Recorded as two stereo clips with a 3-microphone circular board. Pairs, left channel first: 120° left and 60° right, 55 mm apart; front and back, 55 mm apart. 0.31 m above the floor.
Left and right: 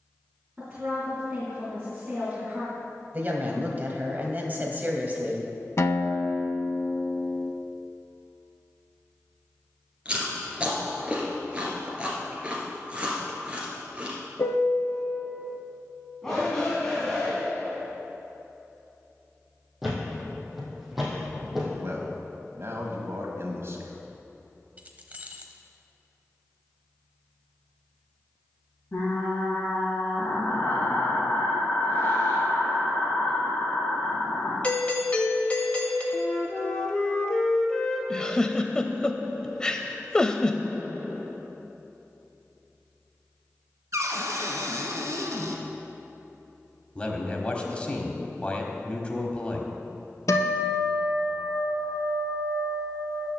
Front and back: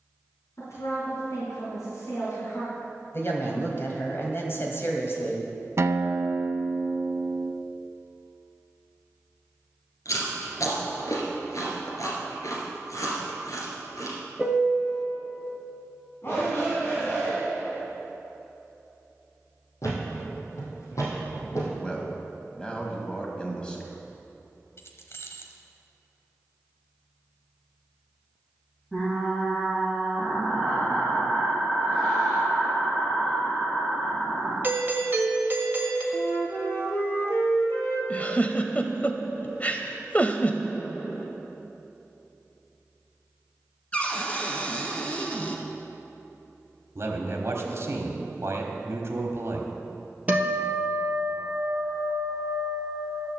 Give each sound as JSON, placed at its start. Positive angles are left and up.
{"t": 0.6, "sound": "a woman speaking", "azimuth_deg": 15, "distance_m": 3.5}
{"t": 3.1, "sound": "a woman speaking", "azimuth_deg": -15, "distance_m": 1.9}
{"t": 5.8, "sound": "a guitar", "azimuth_deg": 150, "distance_m": 0.5}
{"t": 10.1, "sound": "chewing", "azimuth_deg": 10, "distance_m": 2.5}
{"t": 14.4, "sound": "a piano", "azimuth_deg": 95, "distance_m": 1.6}
{"t": 16.2, "sound": "a shout", "azimuth_deg": 40, "distance_m": 3.0}
{"t": 19.8, "sound": "a thud", "azimuth_deg": 30, "distance_m": 3.0}
{"t": 21.8, "sound": "a man speaking", "azimuth_deg": -70, "distance_m": 2.0}
{"t": 24.8, "sound": "keys jangling", "azimuth_deg": -5, "distance_m": 1.0}
{"t": 28.9, "sound": "frying", "azimuth_deg": 75, "distance_m": 4.5}
{"t": 34.6, "sound": "a doorbell", "azimuth_deg": 160, "distance_m": 1.7}
{"t": 36.1, "sound": "a flute", "azimuth_deg": 45, "distance_m": 1.4}
{"t": 38.1, "sound": "a giggle", "azimuth_deg": 50, "distance_m": 0.7}
{"t": 43.9, "sound": "a cupboard door", "azimuth_deg": -65, "distance_m": 1.5}
{"t": 47.0, "sound": "a man speaking", "azimuth_deg": -175, "distance_m": 1.5}
{"t": 50.3, "sound": "a guitar", "azimuth_deg": 120, "distance_m": 3.0}